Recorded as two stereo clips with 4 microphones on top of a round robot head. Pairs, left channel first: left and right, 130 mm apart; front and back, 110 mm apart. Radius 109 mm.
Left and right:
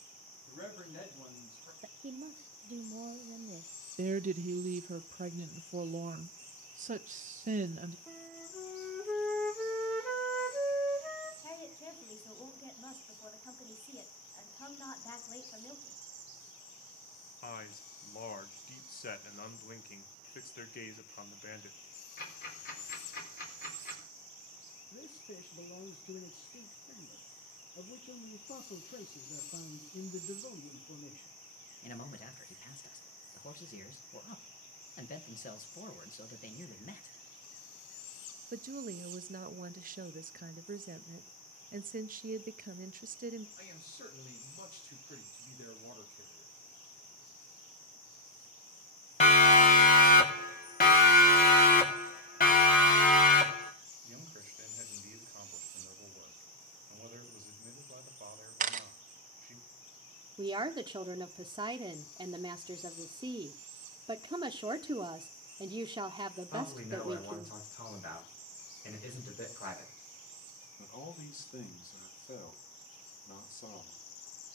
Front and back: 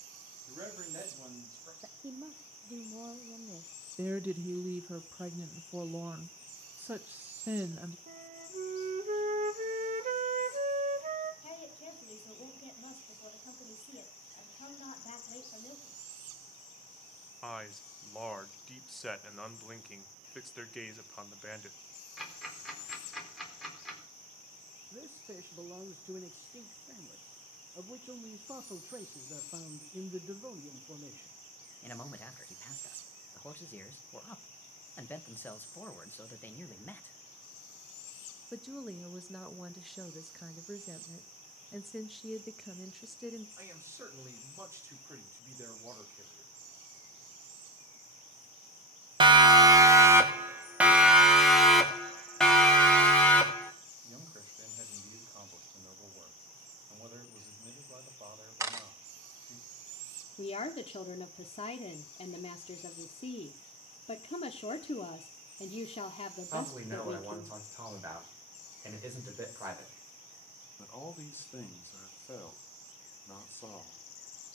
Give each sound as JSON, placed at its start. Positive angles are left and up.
{"t": 0.5, "sound": "a man speaking", "azimuth_deg": 120, "distance_m": 8.5}
{"t": 1.8, "sound": "a woman speaking", "azimuth_deg": -110, "distance_m": 0.5}
{"t": 4.0, "sound": "a woman speaking", "azimuth_deg": -105, "distance_m": 0.5}
{"t": 8.1, "sound": "a flute", "azimuth_deg": 180, "distance_m": 0.9}
{"t": 11.4, "sound": "a woman speaking", "azimuth_deg": 30, "distance_m": 3.0}
{"t": 17.4, "sound": "a man speaking", "azimuth_deg": 90, "distance_m": 1.5}
{"t": 22.2, "sound": "ticking", "azimuth_deg": 90, "distance_m": 4.0}
{"t": 24.9, "sound": "a man speaking", "azimuth_deg": 110, "distance_m": 1.3}
{"t": 31.8, "sound": "a man speaking", "azimuth_deg": 75, "distance_m": 1.8}
{"t": 38.5, "sound": "a woman speaking", "azimuth_deg": -90, "distance_m": 0.7}
{"t": 43.6, "sound": "a man speaking", "azimuth_deg": 115, "distance_m": 3.5}
{"t": 49.2, "sound": "a siren", "azimuth_deg": 135, "distance_m": 2.5}
{"t": 54.0, "sound": "a man speaking", "azimuth_deg": -120, "distance_m": 1.7}
{"t": 58.6, "sound": "a camera shutter", "azimuth_deg": -115, "distance_m": 0.9}
{"t": 60.4, "sound": "a woman speaking", "azimuth_deg": -30, "distance_m": 0.9}
{"t": 66.5, "sound": "a man speaking", "azimuth_deg": 115, "distance_m": 5.5}
{"t": 70.8, "sound": "a man speaking", "azimuth_deg": 75, "distance_m": 2.5}